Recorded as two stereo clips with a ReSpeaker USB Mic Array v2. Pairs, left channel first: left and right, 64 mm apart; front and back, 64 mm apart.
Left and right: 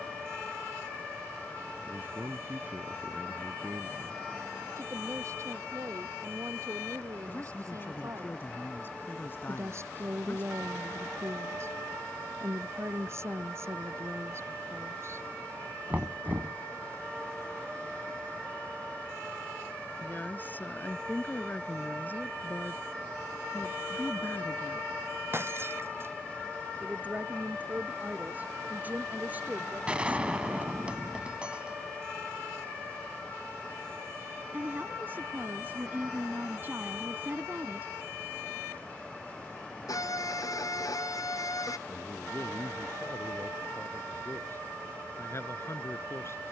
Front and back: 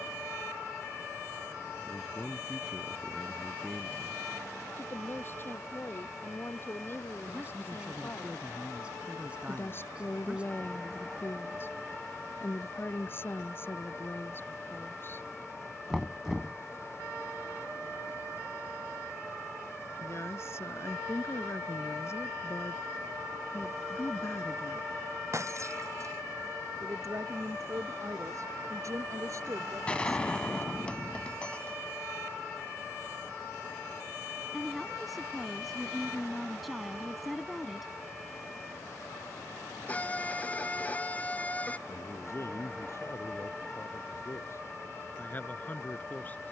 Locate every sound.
1.9 s a man speaking: 90° right
4.8 s a woman speaking: 55° right
7.3 s a man speaking: 115° left
9.5 s a woman speaking: 50° right
15.9 s knocking: 95° right
20.0 s a woman speaking: 35° left
25.3 s breaking glass: 140° right
26.8 s a woman speaking: 150° right
29.9 s a gunshot: 45° right
34.5 s a woman speaking: 95° right
39.9 s a violin: 65° left
41.9 s a man speaking: 45° left
45.2 s a man speaking: 55° left